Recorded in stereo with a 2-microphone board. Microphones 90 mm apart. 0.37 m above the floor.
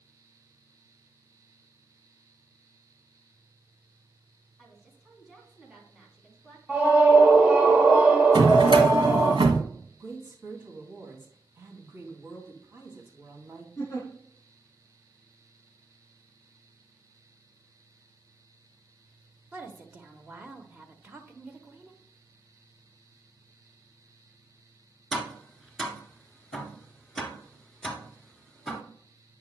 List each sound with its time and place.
4.6 s a woman speaking: centre (ahead or behind), 3 m
6.7 s a scream: 20° right (ahead or behind), 1.0 m
8.3 s a drawer: 65° right (ahead or behind), 1.3 m
10.0 s a woman speaking: 25° right (ahead or behind), 2.5 m
13.8 s a giggle: 35° left (ahead or behind), 4.5 m
19.5 s a woman speaking: 20° right (ahead or behind), 0.9 m
25.1 s tapping: 5° left (ahead or behind), 1.3 m